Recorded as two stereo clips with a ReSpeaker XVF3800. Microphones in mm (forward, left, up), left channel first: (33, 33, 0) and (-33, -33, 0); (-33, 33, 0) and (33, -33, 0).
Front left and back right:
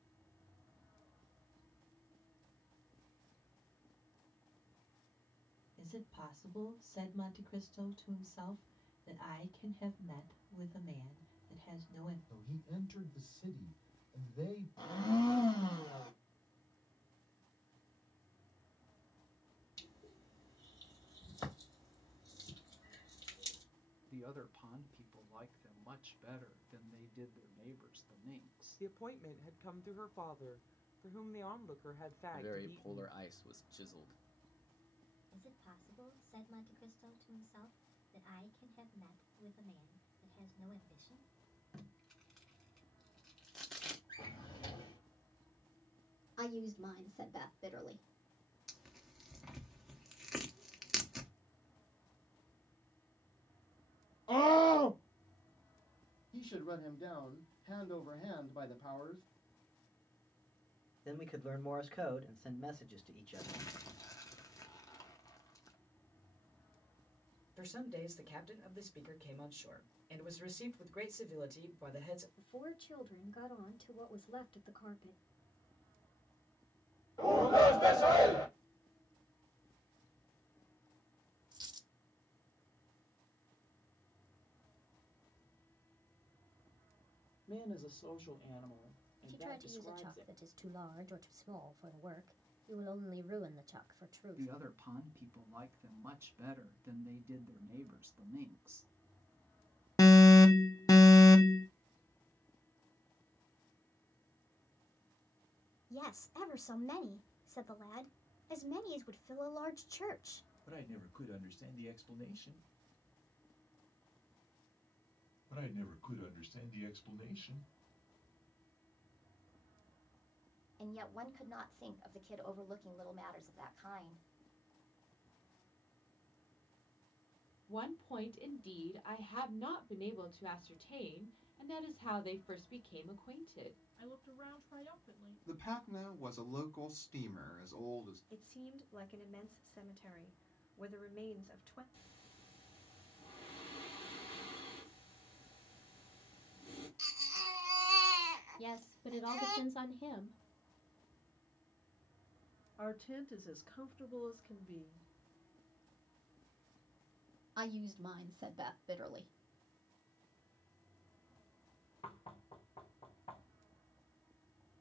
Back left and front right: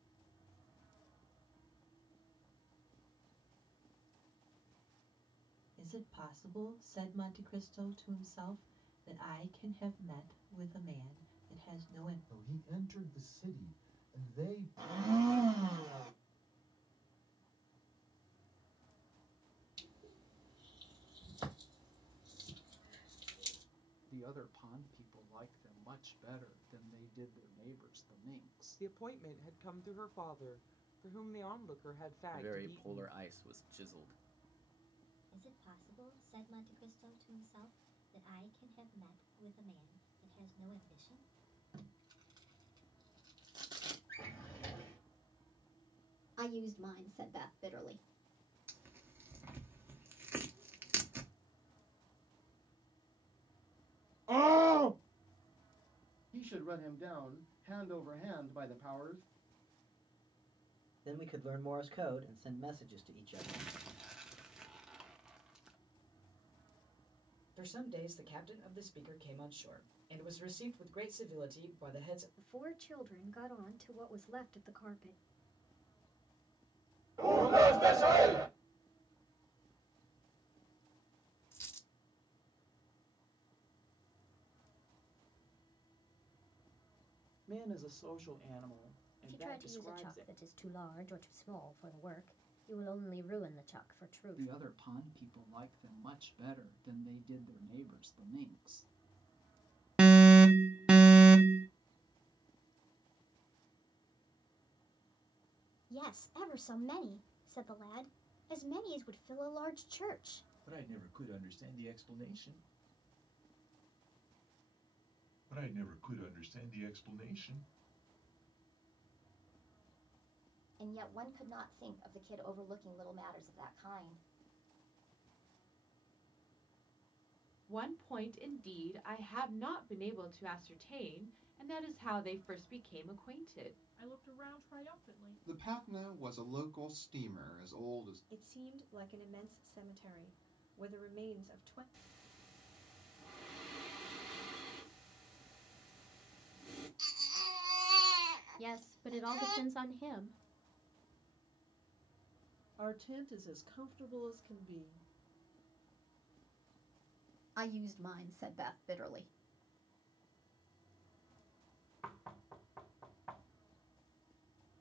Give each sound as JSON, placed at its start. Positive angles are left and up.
{"t": 5.8, "sound": "a woman speaking", "azimuth_deg": 15, "distance_m": 1.7}
{"t": 12.3, "sound": "a man speaking", "azimuth_deg": 10, "distance_m": 1.9}
{"t": 14.8, "sound": "a blender", "azimuth_deg": 5, "distance_m": 1.0}
{"t": 19.8, "sound": "crushing", "azimuth_deg": -5, "distance_m": 1.5}
{"t": 24.1, "sound": "a woman speaking", "azimuth_deg": -65, "distance_m": 0.9}
{"t": 28.8, "sound": "a woman speaking", "azimuth_deg": 95, "distance_m": 0.5}
{"t": 32.3, "sound": "a man speaking", "azimuth_deg": 10, "distance_m": 0.6}
{"t": 35.3, "sound": "a woman speaking", "azimuth_deg": -25, "distance_m": 1.5}
{"t": 41.7, "sound": "tape being pulled", "azimuth_deg": -40, "distance_m": 1.1}
{"t": 44.1, "sound": "a drawer", "azimuth_deg": 70, "distance_m": 1.4}
{"t": 46.4, "sound": "a woman speaking", "azimuth_deg": 0, "distance_m": 1.7}
{"t": 48.7, "sound": "tearing paper", "azimuth_deg": -50, "distance_m": 0.7}
{"t": 54.3, "sound": "a scream", "azimuth_deg": 15, "distance_m": 1.2}
{"t": 56.3, "sound": "a man speaking", "azimuth_deg": 25, "distance_m": 1.3}
{"t": 61.0, "sound": "a man speaking", "azimuth_deg": -35, "distance_m": 1.1}
{"t": 63.3, "sound": "crumpling", "azimuth_deg": 35, "distance_m": 0.7}
{"t": 67.6, "sound": "a man speaking", "azimuth_deg": -40, "distance_m": 1.6}
{"t": 72.4, "sound": "a woman speaking", "azimuth_deg": 55, "distance_m": 1.0}
{"t": 77.2, "sound": "a shout", "azimuth_deg": 5, "distance_m": 2.0}
{"t": 81.5, "sound": "a dropped coin", "azimuth_deg": -165, "distance_m": 0.5}
{"t": 87.5, "sound": "a woman speaking", "azimuth_deg": 50, "distance_m": 1.3}
{"t": 89.2, "sound": "a woman speaking", "azimuth_deg": -170, "distance_m": 0.7}
{"t": 94.4, "sound": "a woman speaking", "azimuth_deg": -70, "distance_m": 1.1}
{"t": 100.0, "sound": "an alarm", "azimuth_deg": 30, "distance_m": 0.5}
{"t": 105.9, "sound": "a woman speaking", "azimuth_deg": 100, "distance_m": 0.7}
{"t": 110.7, "sound": "a man speaking", "azimuth_deg": -10, "distance_m": 1.3}
{"t": 115.5, "sound": "a man speaking", "azimuth_deg": 30, "distance_m": 1.6}
{"t": 120.8, "sound": "a woman speaking", "azimuth_deg": -40, "distance_m": 1.1}
{"t": 127.7, "sound": "a woman speaking", "azimuth_deg": 55, "distance_m": 1.1}
{"t": 134.0, "sound": "a woman speaking", "azimuth_deg": 80, "distance_m": 1.6}
{"t": 135.5, "sound": "a man speaking", "azimuth_deg": -15, "distance_m": 1.5}
{"t": 138.3, "sound": "a woman speaking", "azimuth_deg": -30, "distance_m": 1.0}
{"t": 141.9, "sound": "breathing", "azimuth_deg": 40, "distance_m": 1.5}
{"t": 147.0, "sound": "a baby crying", "azimuth_deg": -75, "distance_m": 1.1}
{"t": 148.6, "sound": "a woman speaking", "azimuth_deg": 45, "distance_m": 0.7}
{"t": 152.8, "sound": "a woman speaking", "azimuth_deg": -30, "distance_m": 0.8}
{"t": 157.6, "sound": "a woman speaking", "azimuth_deg": -100, "distance_m": 0.7}
{"t": 162.0, "sound": "knocking", "azimuth_deg": 50, "distance_m": 0.8}